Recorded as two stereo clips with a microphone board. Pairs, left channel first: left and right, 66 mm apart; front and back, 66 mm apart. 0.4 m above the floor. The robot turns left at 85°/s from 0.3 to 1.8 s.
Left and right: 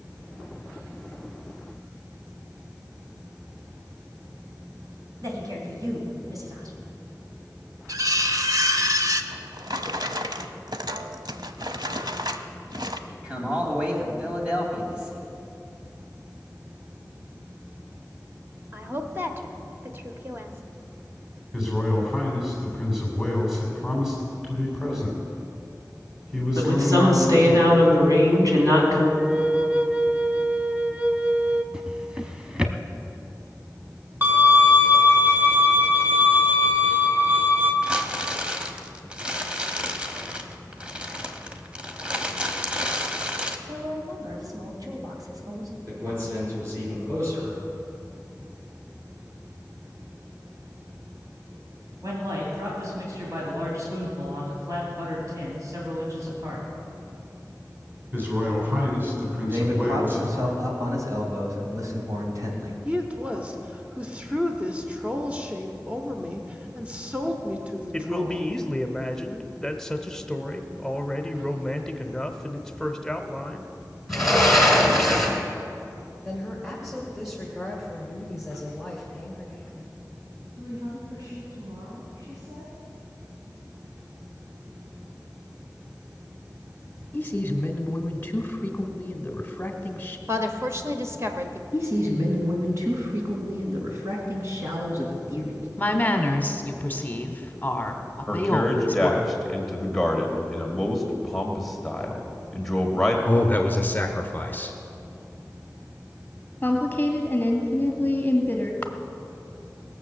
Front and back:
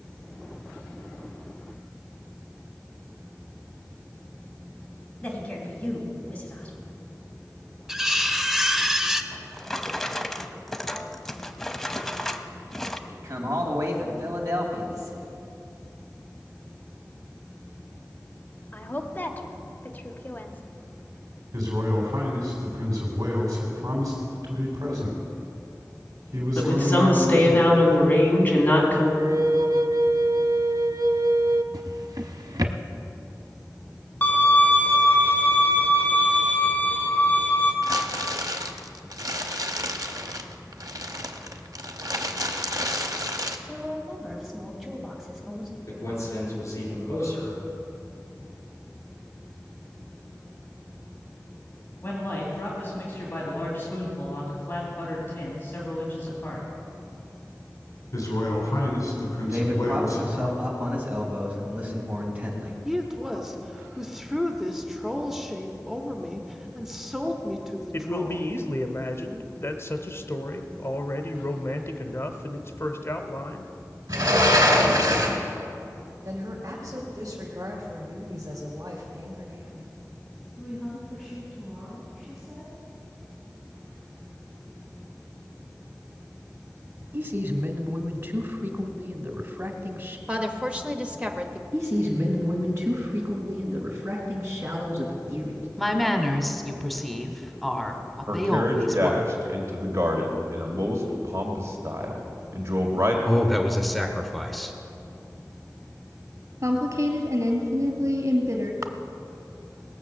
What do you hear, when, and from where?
5.2 s a woman speaking: 70° right, 3 m
7.9 s cutlery clinking: 95° right, 0.7 m
9.3 s a drawer: 85° right, 0.7 m
13.1 s a man speaking: 160° right, 2.5 m
18.7 s a woman speaking: 50° right, 1.1 m
21.5 s a man speaking: 170° right, 3 m
26.6 s a woman speaking: 65° right, 3 m
29.2 s a flute: 155° right, 0.5 m
31.7 s a drawer: 165° right, 0.7 m
34.2 s a violin: 45° right, 1.5 m
37.8 s crumpling: 160° right, 0.9 m
43.7 s a woman speaking: 95° right, 3 m
45.9 s a man speaking: 45° right, 5 m
52.0 s a man speaking: 55° right, 2.5 m
58.1 s a man speaking: 30° right, 3 m
59.5 s a man speaking: 115° right, 2.5 m
62.9 s a woman speaking: 110° right, 1.0 m
67.9 s a man speaking: 10° left, 1.0 m
74.1 s a sliding door: straight behind, 2.5 m
76.2 s a woman speaking: 175° right, 1.8 m
80.6 s a woman speaking: 90° right, 3 m
87.1 s a man speaking: 145° left, 1.4 m
90.3 s a woman speaking: 115° right, 1.1 m
91.7 s a man speaking: 135° right, 3 m
95.8 s a woman speaking: 90° left, 1.0 m
98.3 s a man speaking: 175° left, 2 m
103.2 s a man speaking: 90° left, 1.1 m
106.6 s a woman speaking: 155° left, 2.5 m
108.8 s a camera shutter: 150° left, 0.7 m